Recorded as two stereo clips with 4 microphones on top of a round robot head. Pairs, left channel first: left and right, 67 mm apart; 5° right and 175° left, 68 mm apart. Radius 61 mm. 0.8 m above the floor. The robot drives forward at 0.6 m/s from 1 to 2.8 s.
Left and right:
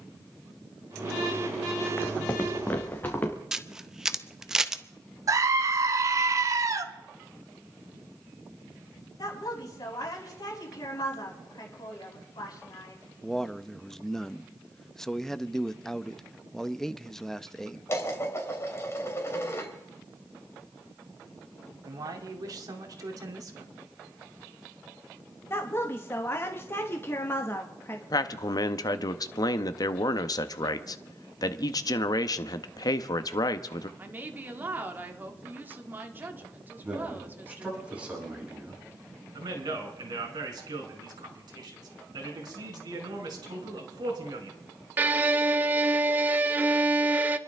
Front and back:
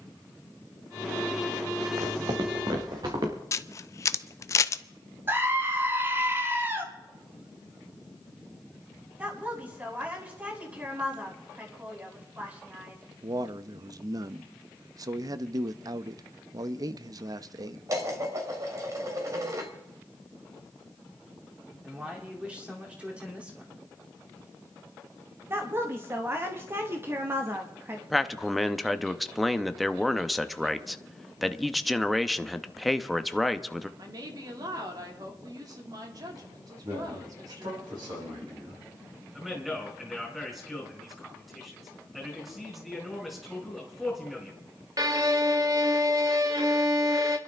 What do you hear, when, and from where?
2.0 s footsteps: 145° left, 2 m; by 3.4 s 150° left, 4 m
3.5 s a camera shutter: 15° right, 0.6 m
5.3 s a scream: 125° right, 1.6 m
9.2 s a woman speaking: 115° left, 5.5 m
13.2 s a man speaking: 170° left, 0.6 m
17.9 s dishes clattering: 135° left, 3 m
21.8 s a man speaking: 110° right, 2.5 m
25.5 s a woman speaking: 130° left, 1.3 m
28.1 s a man speaking: 85° left, 0.8 m
34.0 s a woman speaking: 150° right, 2.0 m
36.8 s a man speaking: 160° right, 6 m
39.4 s a man speaking: 100° right, 4.5 m
45.0 s a violin: 140° right, 0.5 m